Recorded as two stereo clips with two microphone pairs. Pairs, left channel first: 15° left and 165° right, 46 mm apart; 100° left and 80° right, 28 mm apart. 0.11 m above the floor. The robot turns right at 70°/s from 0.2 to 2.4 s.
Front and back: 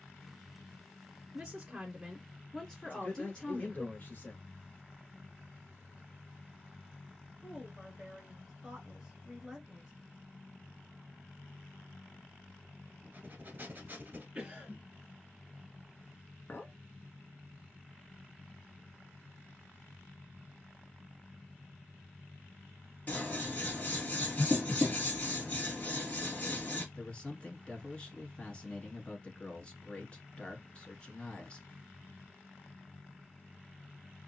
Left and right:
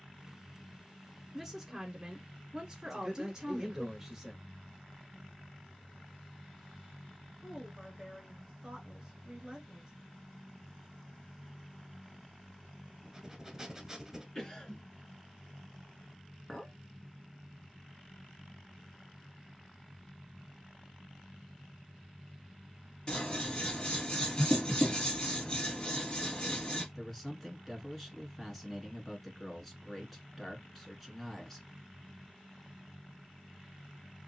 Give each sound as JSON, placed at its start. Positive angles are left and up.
{"t": 1.3, "sound": "a woman speaking", "azimuth_deg": -105, "distance_m": 1.5}
{"t": 2.8, "sound": "a man speaking", "azimuth_deg": -5, "distance_m": 1.5}
{"t": 7.4, "sound": "a woman speaking", "azimuth_deg": -105, "distance_m": 1.2}
{"t": 13.0, "sound": "breathing", "azimuth_deg": -140, "distance_m": 0.8}
{"t": 14.3, "sound": "a cough", "azimuth_deg": 145, "distance_m": 1.5}
{"t": 16.5, "sound": "a clink", "azimuth_deg": 25, "distance_m": 0.8}
{"t": 23.1, "sound": "scissors", "azimuth_deg": 55, "distance_m": 1.7}
{"t": 26.9, "sound": "a man speaking", "azimuth_deg": 30, "distance_m": 1.1}